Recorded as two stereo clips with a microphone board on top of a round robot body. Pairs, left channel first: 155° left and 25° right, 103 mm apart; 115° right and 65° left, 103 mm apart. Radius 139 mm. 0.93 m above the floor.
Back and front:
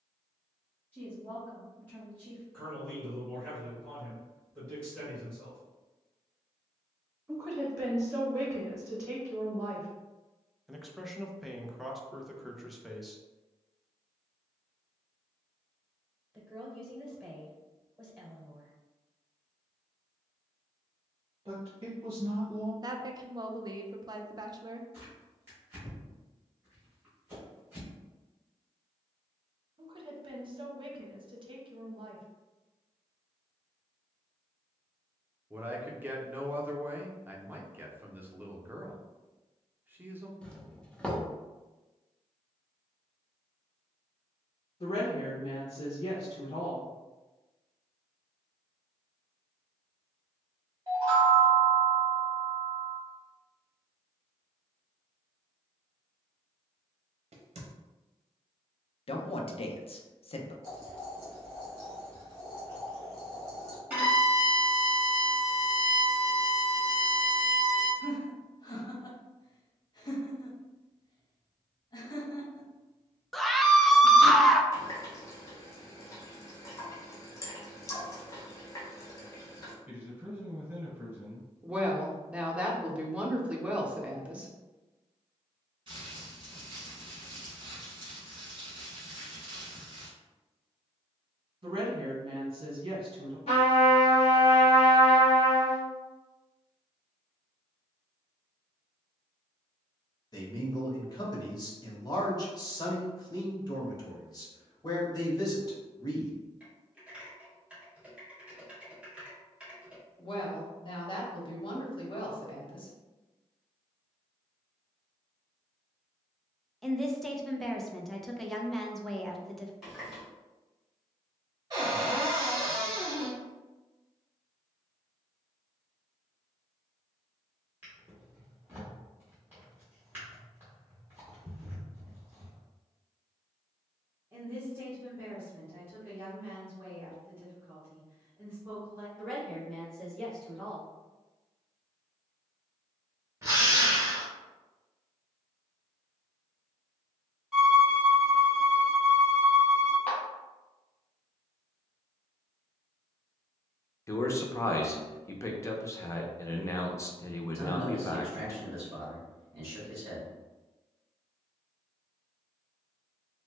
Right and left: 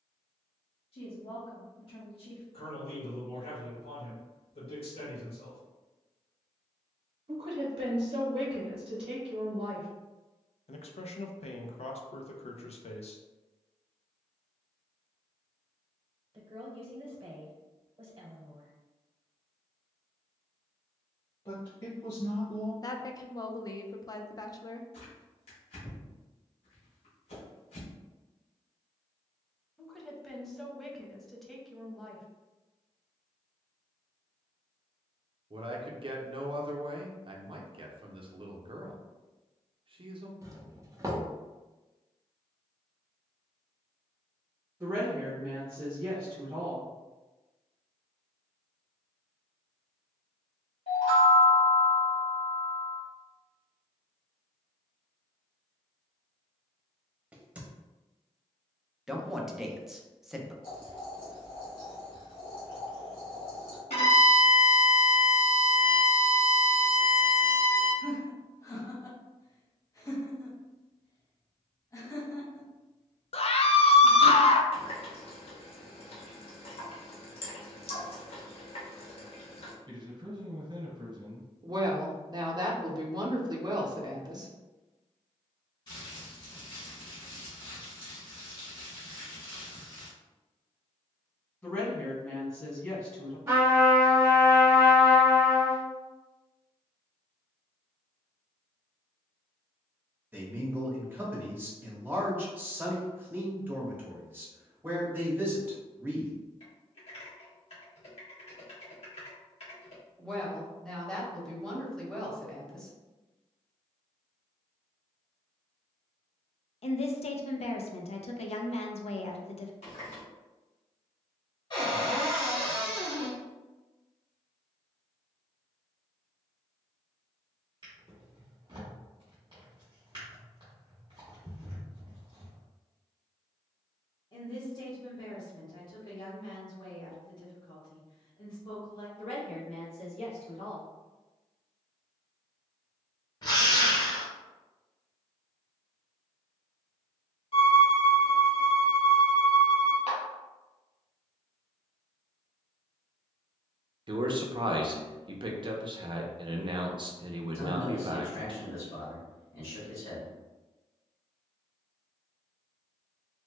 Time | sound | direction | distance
0.9 | a woman speaking | 130° right | 1.0 m
2.5 | a man speaking | 120° right | 1.5 m
7.3 | a woman speaking | 50° left | 0.9 m
10.7 | a man speaking | 110° right | 0.6 m
16.3 | a woman speaking | 45° left | 1.1 m
21.4 | a woman speaking | 70° right | 1.4 m
22.8 | a woman speaking | 65° right | 0.5 m
24.9 | tearing paper | 95° right | 1.3 m
29.8 | a woman speaking | 25° right | 0.9 m
35.5 | a man speaking | 45° left | 0.7 m
40.4 | a doorbell | 85° left | 0.8 m
44.8 | a woman speaking | 130° left | 0.8 m
50.9 | a chime | 80° right | 0.6 m
57.3 | a crack | 10° right | 0.7 m
59.1 | a man speaking | 150° left | 0.6 m
60.6 | boiling | 80° right | 1.8 m
63.9 | a violin | 100° right | 1.6 m
68.0 | laughter | 165° right | 1.3 m
73.3 | a scream | 115° right | 0.5 m
74.7 | a running tap | 140° right | 0.7 m
79.9 | a man speaking | 40° left | 1.3 m
81.6 | a woman speaking | 50° left | 0.9 m
85.9 | crumpling | 65° right | 1.6 m
91.6 | a woman speaking | 50° right | 1.3 m
93.5 | a trumpet | 135° left | 1.4 m
100.3 | a man speaking | 130° left | 1.2 m
106.6 | typing on a keyboard | 105° right | 1.7 m
110.2 | a woman speaking | 165° left | 1.2 m
116.8 | a woman speaking | 115° right | 0.5 m
119.8 | a running tap | 110° right | 1.9 m
121.7 | a cupboard door | 75° right | 1.9 m
127.8 | a drawer | 40° left | 0.5 m
134.3 | a woman speaking | 85° right | 1.2 m
139.2 | a woman speaking | 120° right | 1.2 m
143.4 | a drill | 75° right | 1.4 m
147.5 | a violin | 105° right | 1.5 m
150.1 | a clap | 125° right | 0.7 m
154.1 | a man speaking | 100° left | 0.7 m
157.5 | a man speaking | 85° right | 1.7 m